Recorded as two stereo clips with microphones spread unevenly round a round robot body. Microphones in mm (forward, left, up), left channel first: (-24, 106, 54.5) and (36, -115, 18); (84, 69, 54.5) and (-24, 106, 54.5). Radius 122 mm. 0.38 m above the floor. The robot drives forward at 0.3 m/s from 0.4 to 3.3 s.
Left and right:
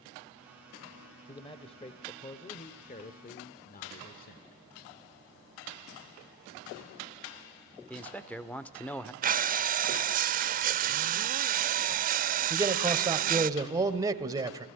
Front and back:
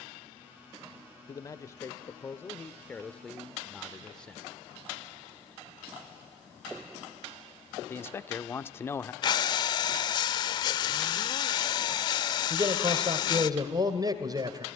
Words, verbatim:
To the magistrate's proposal he carelessly nodded assent. The inspector wants to know how... You get across that field as if old Nick was after him.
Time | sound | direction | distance
1.3 | a man speaking | 35° left | 1.4 m
7.9 | a man speaking | 5° left | 0.9 m
9.2 | breathing | 55° right | 0.8 m
12.5 | a man speaking | 145° right | 1.5 m